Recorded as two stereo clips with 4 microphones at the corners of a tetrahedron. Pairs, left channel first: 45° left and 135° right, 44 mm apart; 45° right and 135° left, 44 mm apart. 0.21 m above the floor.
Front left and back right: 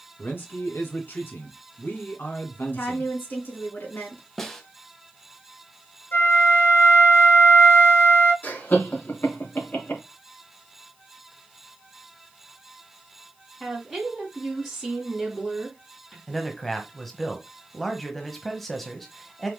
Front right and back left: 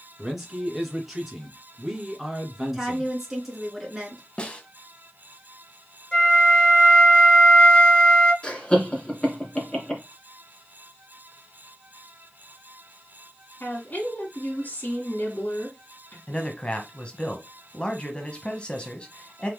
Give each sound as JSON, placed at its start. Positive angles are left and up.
{"t": 0.2, "sound": "a man speaking", "azimuth_deg": 50, "distance_m": 2.0}
{"t": 2.7, "sound": "a woman speaking", "azimuth_deg": 50, "distance_m": 3.0}
{"t": 4.4, "sound": "a snare drum", "azimuth_deg": -25, "distance_m": 1.2}
{"t": 6.1, "sound": "a flute", "azimuth_deg": 25, "distance_m": 3.5}
{"t": 8.4, "sound": "laughter", "azimuth_deg": 15, "distance_m": 3.0}
{"t": 13.6, "sound": "a woman speaking", "azimuth_deg": -40, "distance_m": 2.0}
{"t": 16.3, "sound": "a man speaking", "azimuth_deg": -35, "distance_m": 1.1}